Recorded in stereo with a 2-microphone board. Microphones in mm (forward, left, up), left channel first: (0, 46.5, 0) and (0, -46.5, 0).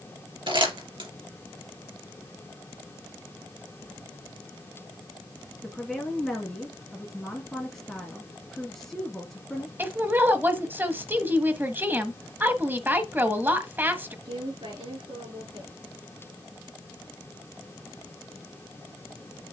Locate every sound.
0.5 s crumpling: 65° right (ahead or behind), 3 m
5.6 s a woman speaking: 5° left (ahead or behind), 1.7 m
9.8 s a woman speaking: 20° right (ahead or behind), 1.0 m
14.2 s a woman speaking: 70° right (ahead or behind), 4 m